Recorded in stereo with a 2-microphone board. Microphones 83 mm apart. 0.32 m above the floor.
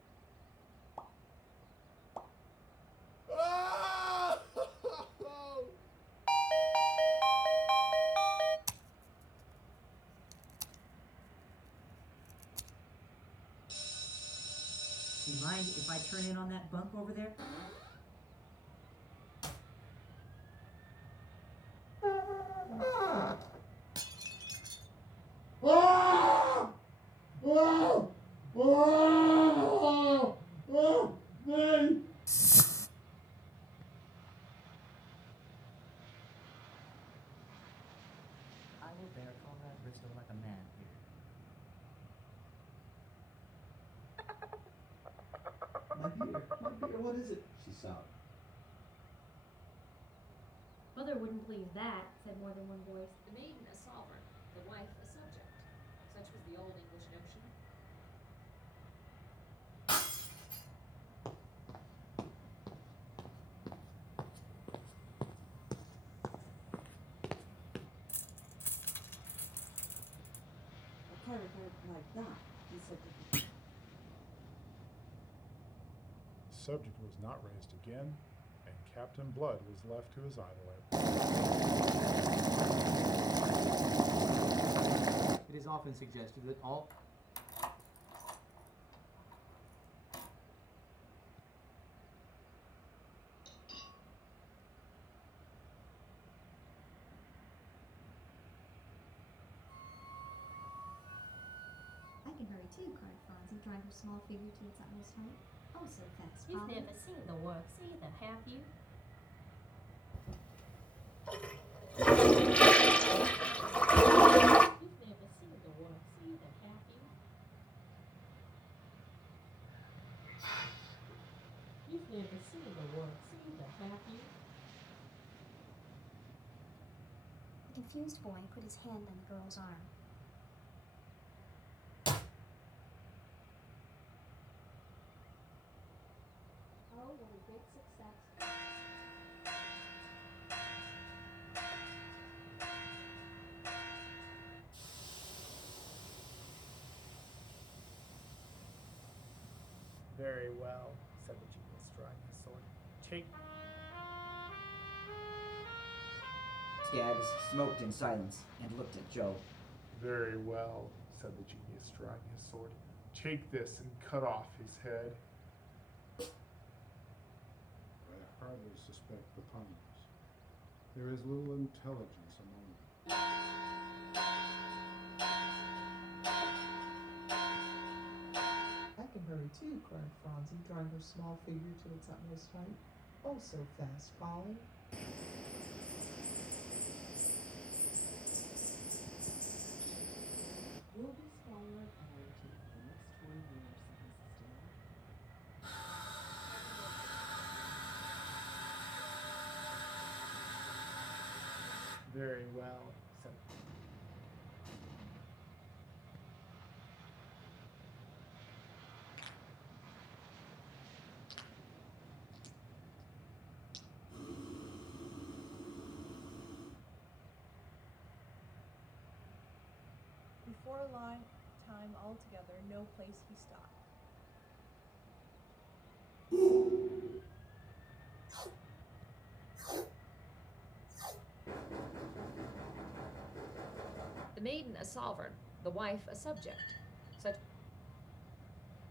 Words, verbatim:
Do you mind if I turn in on that bump over there? Like a man here. My dear, my dear, what is it? She sobbed. Mother wouldn't believe that, said more than one voice. The maiden a sovereign, the wife a subject. Such was the old English notion. Like that, he said to me. The subject was not raised again, and Captain Blood was left to his idler. It is often suggested that all too, cried Phronsie, drawing her small figure to its utmost height. Oh, so fast, You've Polly. Never seen the works either, have you? You've never seen the works either, have you? You've never seen the works either, have you? The confused boy put his hand on the girl's arm. What a great success. Very well, said the genius, drawing his sword. Take. Skaggs smoked in silence and looked at Joe. Very well, said the genius, drawing his sword. Take this and cut off his head. I hardly suspect the puns. There is little intelligence among them. I can hurry too, cried Phronsie, drawing her small figure to its utmost height. Oh, so fast, Polly. We'll be smaller at Poverty for the next twenty years, said Missus Dale. Very well, said Before a long time altogether, no place he stopped. The maiden a sovereign, the wife a subject. Such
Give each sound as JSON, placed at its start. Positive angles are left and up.
{"t": 1.0, "sound": "a pop", "side_deg": 10, "distance_m": 1.6}
{"t": 3.3, "sound": "crying", "side_deg": 0, "distance_m": 2.0}
{"t": 6.3, "sound": "a ringtone", "side_deg": 15, "distance_m": 0.7}
{"t": 8.7, "sound": "scissors", "side_deg": -45, "distance_m": 0.6}
{"t": 13.7, "sound": "a bell", "side_deg": 75, "distance_m": 7.0}
{"t": 15.3, "sound": "a man speaking", "side_deg": 30, "distance_m": 4.5}
{"t": 17.4, "sound": "a cupboard door", "side_deg": 65, "distance_m": 8.5}
{"t": 19.4, "sound": "a clap", "side_deg": 60, "distance_m": 4.0}
{"t": 22.0, "sound": "a squeak", "side_deg": 45, "distance_m": 0.6}
{"t": 23.9, "sound": "dishes clattering", "side_deg": -55, "distance_m": 1.0}
{"t": 25.6, "sound": "a scream", "side_deg": 75, "distance_m": 6.5}
{"t": 32.3, "sound": "a whoosh", "side_deg": 40, "distance_m": 0.7}
{"t": 38.8, "sound": "a man speaking", "side_deg": 20, "distance_m": 2.0}
{"t": 44.2, "sound": "laughter", "side_deg": -30, "distance_m": 0.9}
{"t": 45.9, "sound": "a man speaking", "side_deg": 55, "distance_m": 7.0}
{"t": 51.0, "sound": "a woman speaking", "side_deg": 70, "distance_m": 4.0}
{"t": 53.3, "sound": "a woman speaking", "side_deg": 50, "distance_m": 5.5}
{"t": 59.9, "sound": "breaking glass", "side_deg": 90, "distance_m": 8.5}
{"t": 61.2, "sound": "footsteps", "side_deg": 50, "distance_m": 3.0}
{"t": 68.1, "sound": "keys jangling", "side_deg": 30, "distance_m": 0.6}
{"t": 71.1, "sound": "a woman speaking", "side_deg": 65, "distance_m": 8.5}
{"t": 73.3, "sound": "a clunk", "side_deg": 25, "distance_m": 0.5}
{"t": 76.5, "sound": "a man speaking", "side_deg": 5, "distance_m": 1.1}
{"t": 80.9, "sound": "boiling", "side_deg": -55, "distance_m": 0.6}
{"t": 85.5, "sound": "a man speaking", "side_deg": -40, "distance_m": 2.5}
{"t": 86.9, "sound": "keys jangling", "side_deg": 55, "distance_m": 1.4}
{"t": 93.5, "sound": "cutlery clinking", "side_deg": 75, "distance_m": 4.5}
{"t": 99.7, "sound": "a flute", "side_deg": 65, "distance_m": 6.0}
{"t": 102.2, "sound": "a woman speaking", "side_deg": 65, "distance_m": 4.0}
{"t": 106.5, "sound": "a woman speaking", "side_deg": -25, "distance_m": 3.0}
{"t": 110.1, "sound": "a toilet flushing", "side_deg": 15, "distance_m": 1.0}
{"t": 114.8, "sound": "a woman speaking", "side_deg": 80, "distance_m": 6.5}
{"t": 119.6, "sound": "a hiss", "side_deg": 55, "distance_m": 9.5}
{"t": 121.9, "sound": "a woman speaking", "side_deg": 85, "distance_m": 10.0}
{"t": 127.7, "sound": "a woman speaking", "side_deg": 45, "distance_m": 1.7}
{"t": 132.1, "sound": "a clap", "side_deg": 75, "distance_m": 4.5}
{"t": 136.9, "sound": "a woman speaking", "side_deg": 65, "distance_m": 8.0}
{"t": 138.4, "sound": "a bell", "side_deg": 30, "distance_m": 1.8}
{"t": 144.7, "sound": "a hiss", "side_deg": 80, "distance_m": 6.5}
{"t": 150.1, "sound": "a man speaking", "side_deg": -25, "distance_m": 1.4}
{"t": 153.3, "sound": "a trumpet", "side_deg": 80, "distance_m": 6.0}
{"t": 156.8, "sound": "a man speaking", "side_deg": 70, "distance_m": 4.0}
{"t": 159.9, "sound": "a man speaking", "side_deg": -20, "distance_m": 2.0}
{"t": 166.2, "sound": "a snare drum", "side_deg": 70, "distance_m": 4.5}
{"t": 168.0, "sound": "a man speaking", "side_deg": 55, "distance_m": 3.5}
{"t": 173.1, "sound": "a bell", "side_deg": 75, "distance_m": 4.0}
{"t": 179.0, "sound": "a woman speaking", "side_deg": 55, "distance_m": 9.0}
{"t": 184.9, "sound": "a bird", "side_deg": 15, "distance_m": 1.0}
{"t": 190.9, "sound": "a woman speaking", "side_deg": 75, "distance_m": 7.5}
{"t": 195.6, "sound": "crushing", "side_deg": 80, "distance_m": 7.5}
{"t": 202.1, "sound": "a man speaking", "side_deg": -15, "distance_m": 1.9}
{"t": 203.5, "sound": "an explosion", "side_deg": 15, "distance_m": 3.0}
{"t": 209.2, "sound": "a pop", "side_deg": 75, "distance_m": 4.0}
{"t": 214.1, "sound": "boiling", "side_deg": 65, "distance_m": 2.5}
{"t": 220.5, "sound": "a woman speaking", "side_deg": -35, "distance_m": 1.3}
{"t": 226.3, "sound": "a shout", "side_deg": 60, "distance_m": 3.5}
{"t": 228.3, "sound": "tape being pulled", "side_deg": -60, "distance_m": 3.0}
{"t": 231.5, "sound": "knocking", "side_deg": 45, "distance_m": 5.5}
{"t": 234.4, "sound": "a woman speaking", "side_deg": 5, "distance_m": 0.9}
{"t": 236.4, "sound": "a clink", "side_deg": 70, "distance_m": 3.0}